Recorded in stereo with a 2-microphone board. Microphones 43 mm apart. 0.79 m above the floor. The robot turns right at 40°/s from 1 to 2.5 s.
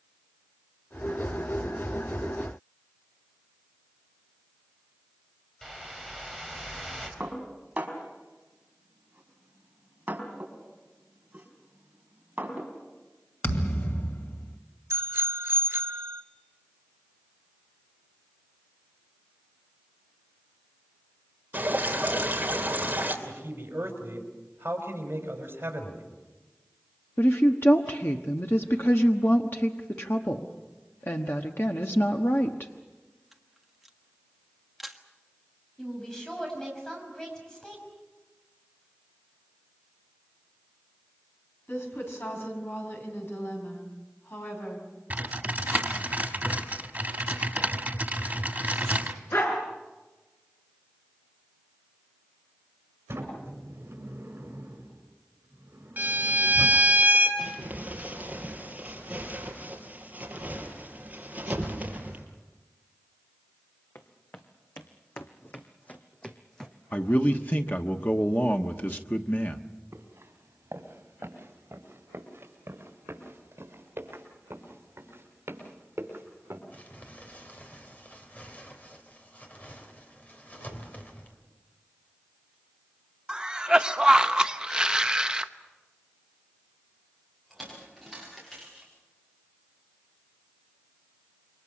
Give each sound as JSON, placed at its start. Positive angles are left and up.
{"t": 5.6, "sound": "a whoosh", "side_deg": 10, "distance_m": 4.5}
{"t": 7.2, "sound": "dishes clattering", "side_deg": -30, "distance_m": 5.0}
{"t": 13.4, "sound": "a thud", "side_deg": 60, "distance_m": 1.9}
{"t": 14.9, "sound": "a bicycle bell", "side_deg": -70, "distance_m": 2.0}
{"t": 21.5, "sound": "dripping", "side_deg": -40, "distance_m": 3.0}
{"t": 23.2, "sound": "a man speaking", "side_deg": -65, "distance_m": 5.0}
{"t": 27.2, "sound": "a woman speaking", "side_deg": 65, "distance_m": 1.1}
{"t": 33.3, "sound": "a camera shutter", "side_deg": 0, "distance_m": 1.6}
{"t": 35.8, "sound": "a woman speaking", "side_deg": 20, "distance_m": 6.0}
{"t": 41.7, "sound": "a woman speaking", "side_deg": 70, "distance_m": 7.0}
{"t": 45.1, "sound": "typing on a keyboard", "side_deg": -45, "distance_m": 1.4}
{"t": 49.3, "sound": "a dog barking", "side_deg": 90, "distance_m": 5.0}
{"t": 53.1, "sound": "a sliding door", "side_deg": -65, "distance_m": 5.5}
{"t": 56.0, "sound": "a violin", "side_deg": -40, "distance_m": 3.0}
{"t": 57.4, "sound": "crumpling", "side_deg": -35, "distance_m": 3.5}
{"t": 64.0, "sound": "footsteps", "side_deg": 75, "distance_m": 2.5}
{"t": 66.9, "sound": "a man speaking", "side_deg": 40, "distance_m": 1.2}
{"t": 69.9, "sound": "footsteps", "side_deg": -75, "distance_m": 3.5}
{"t": 76.7, "sound": "crumpling", "side_deg": 45, "distance_m": 3.0}
{"t": 83.3, "sound": "a cough", "side_deg": -20, "distance_m": 0.9}
{"t": 87.5, "sound": "a dropped coin", "side_deg": 5, "distance_m": 7.5}